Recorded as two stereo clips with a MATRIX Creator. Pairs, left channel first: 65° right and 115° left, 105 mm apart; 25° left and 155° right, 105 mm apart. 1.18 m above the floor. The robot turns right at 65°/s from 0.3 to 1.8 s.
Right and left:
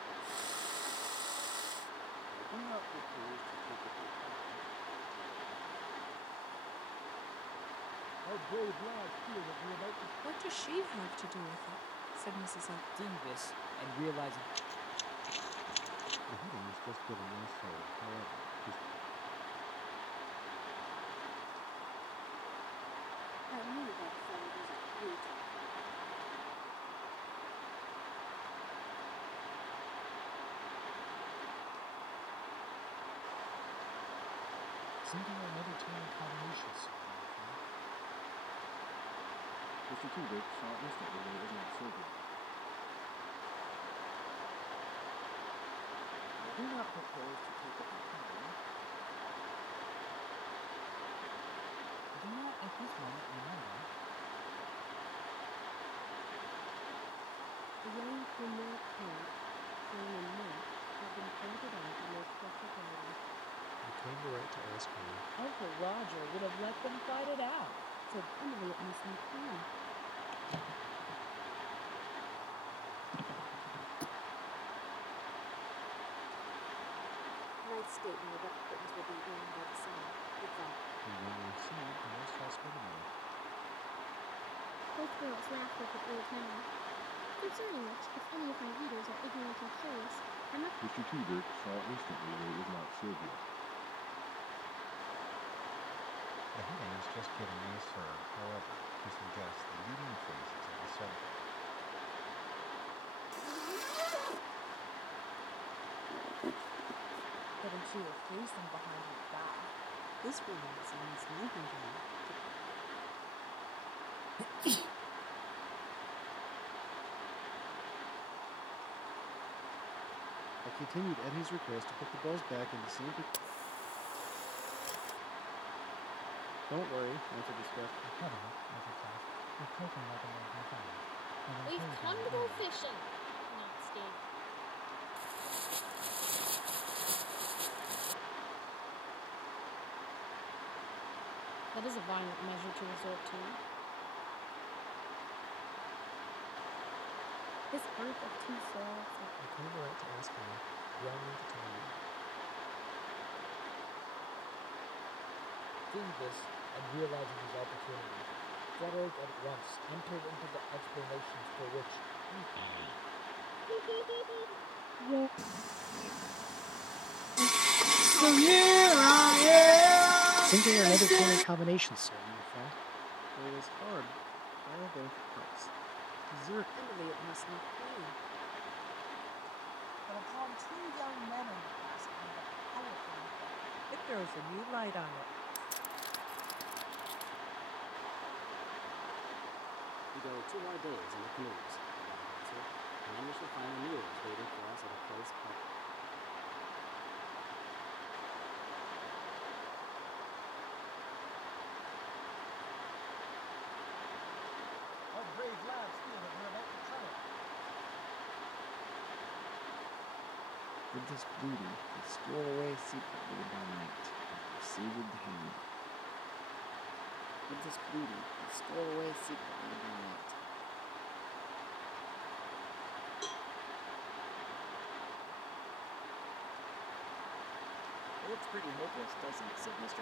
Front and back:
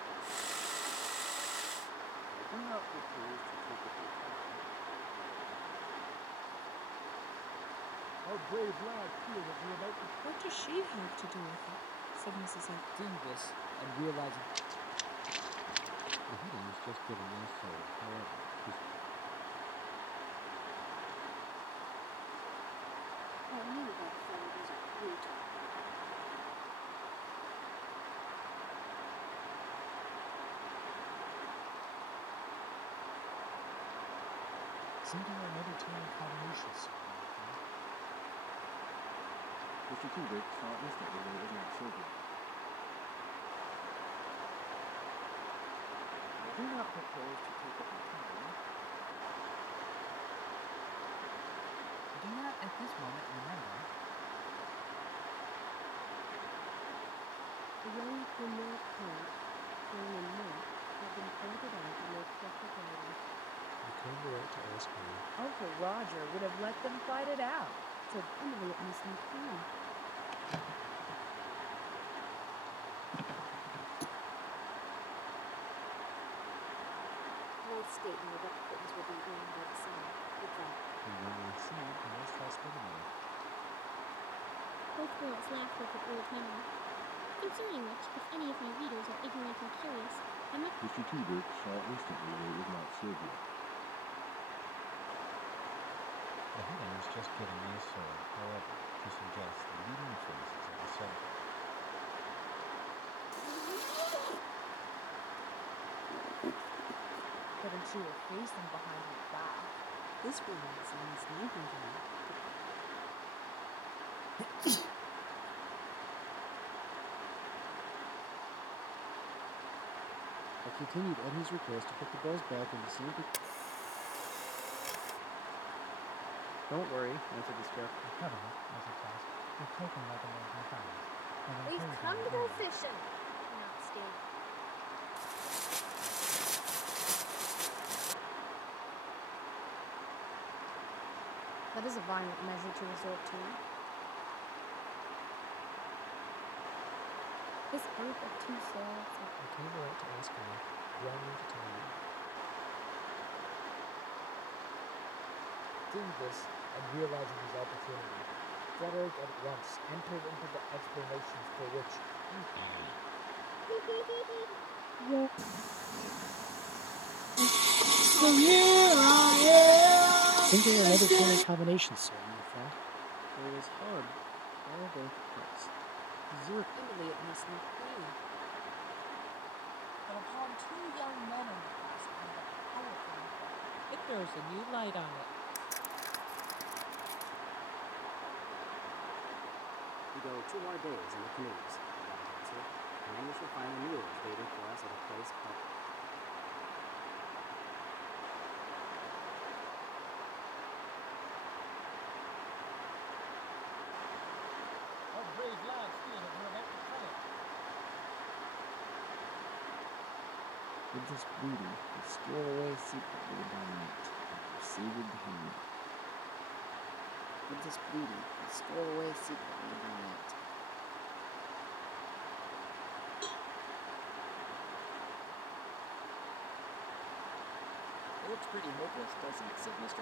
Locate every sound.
2.3 s a man speaking: 140° left
8.2 s a man speaking: 100° right
10.2 s a woman speaking: 25° left
13.0 s a man speaking: 20° left
14.6 s running footsteps: 70° right; by 16.2 s 80° right
16.3 s a man speaking: 170° left
23.5 s a woman speaking: 135° right
35.0 s a man speaking: 70° left
39.9 s a man speaking: 100° right
46.4 s a man speaking: 110° right
52.1 s a man speaking: 115° left
57.8 s a woman speaking: 135° left
63.8 s a man speaking: 20° left
65.4 s a woman speaking: 90° right
68.4 s a woman speaking: 150° left
70.3 s a drawer: 115° left
74.0 s a thud: 10° left
77.6 s a woman speaking: 5° right
81.0 s a man speaking: 140° left
85.0 s a woman speaking: 170° left
90.8 s a man speaking: 10° left
96.5 s a man speaking: 165° right
103.3 s a zipper: 25° left
107.6 s a woman speaking: 75° left
110.2 s a woman speaking: 55° left
114.4 s a sneeze: 75° left
120.7 s a man speaking: 160° right
123.3 s a camera shutter: 65° right
126.7 s a man speaking: 85° left
128.0 s a man speaking: 60° right
131.7 s a woman speaking: 40° right
135.2 s tearing paper: 115° left
141.7 s a woman speaking: 40° right
147.7 s a woman speaking: straight behind
149.4 s a man speaking: 55° left
155.9 s a man speaking: 100° right
162.6 s a child speaking: 70° left
165.4 s singing: 165° right
170.4 s a man speaking: 150° right
173.4 s a man speaking: 175° left
176.8 s a woman speaking: 175° left
180.1 s a woman speaking: 60° left
183.9 s a woman speaking: 50° left
185.6 s a crack: 35° right
190.1 s a man speaking: 140° left
205.1 s a man speaking: 125° right
210.9 s a man speaking: 150° right
217.5 s a man speaking: 25° right
223.2 s a cowbell: 160° right
228.2 s a man speaking: 55° left